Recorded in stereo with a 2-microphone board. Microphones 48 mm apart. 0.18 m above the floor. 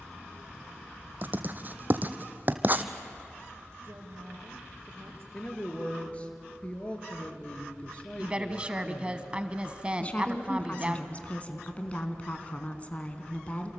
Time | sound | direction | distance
1.2 | writing | 40° right (ahead or behind) | 1.3 m
3.8 | a woman speaking | 50° right (ahead or behind) | 4.5 m
5.3 | a man speaking | 25° left (ahead or behind) | 3 m
8.2 | a woman speaking | 25° right (ahead or behind) | 1.2 m
10.0 | a woman speaking | 25° left (ahead or behind) | 2.0 m